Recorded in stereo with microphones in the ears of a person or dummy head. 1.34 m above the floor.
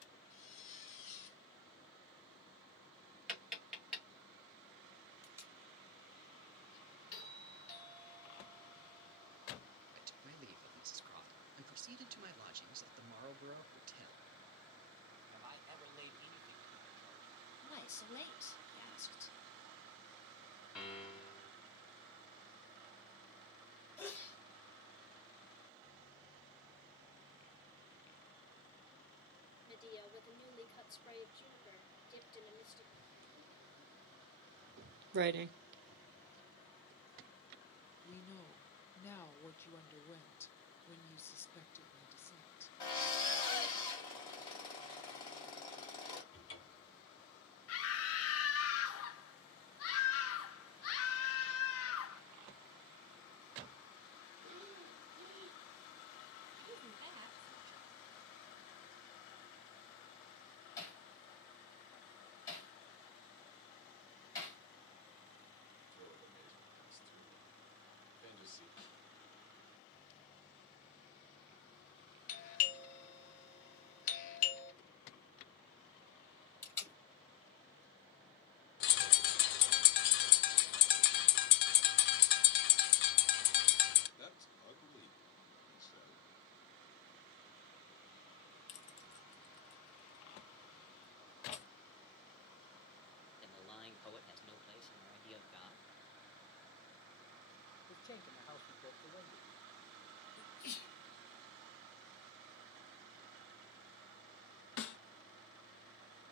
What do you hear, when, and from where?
0.3 s a zipper: 35° left (ahead or behind), 1.4 m
3.3 s tapping: 5° right (ahead or behind), 1.9 m
5.2 s tape being pulled: 15° right (ahead or behind), 1.3 m
7.1 s a doorbell: 25° left (ahead or behind), 3 m
9.9 s a man speaking: 50° right (ahead or behind), 0.6 m
15.3 s a man speaking: 20° right (ahead or behind), 1.3 m
17.6 s a woman speaking: 15° left (ahead or behind), 1.1 m
20.8 s a piano: centre (ahead or behind), 4 m
24.0 s a sneeze: 10° left (ahead or behind), 3.5 m
29.6 s a woman speaking: 20° left (ahead or behind), 3.5 m
32.9 s writing: 55° right (ahead or behind), 0.5 m
38.0 s a woman speaking: 10° left (ahead or behind), 0.5 m
42.8 s a drill: 25° left (ahead or behind), 2.5 m
46.3 s a cupboard door: 25° left (ahead or behind), 2.5 m
47.7 s a scream: 65° left (ahead or behind), 0.5 m
54.4 s breathing: 40° right (ahead or behind), 0.7 m
56.6 s a woman speaking: 25° right (ahead or behind), 1.4 m
60.8 s hammering: 20° left (ahead or behind), 3 m
65.9 s a man speaking: 15° left (ahead or behind), 3.5 m
68.8 s a snare drum: 25° left (ahead or behind), 2 m
72.3 s a doorbell: 40° left (ahead or behind), 1.1 m
76.6 s tape being pulled: 15° left (ahead or behind), 3.5 m
78.8 s a bird: 55° left (ahead or behind), 0.6 m
84.2 s a man speaking: 15° left (ahead or behind), 1.4 m
88.7 s keys jangling: 35° left (ahead or behind), 1.0 m
93.4 s a man speaking: 5° left (ahead or behind), 0.8 m
97.9 s a man speaking: 20° left (ahead or behind), 0.5 m
100.4 s a sneeze: 50° left (ahead or behind), 1.4 m
104.8 s a snare drum: 55° left (ahead or behind), 0.6 m